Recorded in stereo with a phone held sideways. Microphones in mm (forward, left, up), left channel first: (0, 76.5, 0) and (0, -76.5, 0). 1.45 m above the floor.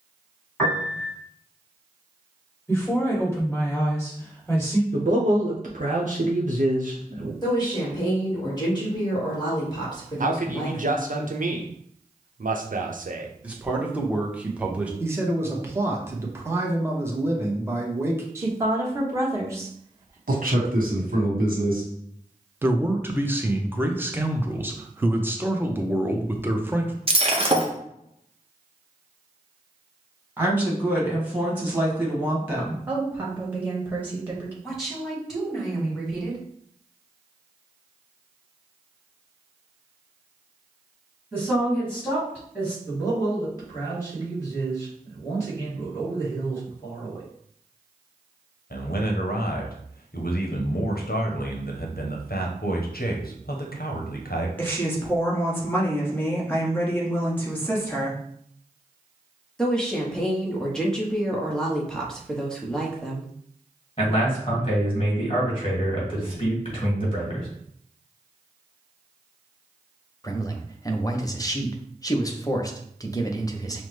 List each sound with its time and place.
0.6 s a piano: 15° left (ahead or behind), 2 m
2.7 s a woman speaking: 20° left (ahead or behind), 2.5 m
4.9 s a man speaking: 55° right (ahead or behind), 0.8 m
7.4 s a woman speaking: 30° left (ahead or behind), 1.6 m
10.2 s a man speaking: 60° right (ahead or behind), 0.7 m
13.4 s a man speaking: 10° right (ahead or behind), 0.8 m
15.0 s a man speaking: 15° right (ahead or behind), 0.9 m
18.4 s a woman speaking: 20° right (ahead or behind), 1.2 m
20.3 s a man speaking: 65° right (ahead or behind), 1.4 m
22.6 s a man speaking: 15° right (ahead or behind), 0.6 m
27.1 s breaking glass: 40° right (ahead or behind), 0.7 m
30.4 s a woman speaking: 10° right (ahead or behind), 1.5 m
32.9 s a woman speaking: 10° right (ahead or behind), 1.4 m
34.6 s a woman speaking: centre (ahead or behind), 1.3 m
41.3 s a woman speaking: 5° left (ahead or behind), 2.5 m
42.9 s a man speaking: 25° left (ahead or behind), 2.5 m
48.7 s a man speaking: 85° left, 0.7 m
54.6 s a woman speaking: 15° left (ahead or behind), 1.3 m
59.6 s a woman speaking: 5° left (ahead or behind), 1.0 m
64.0 s a man speaking: 35° left (ahead or behind), 2.0 m
70.2 s a man speaking: 25° left (ahead or behind), 0.7 m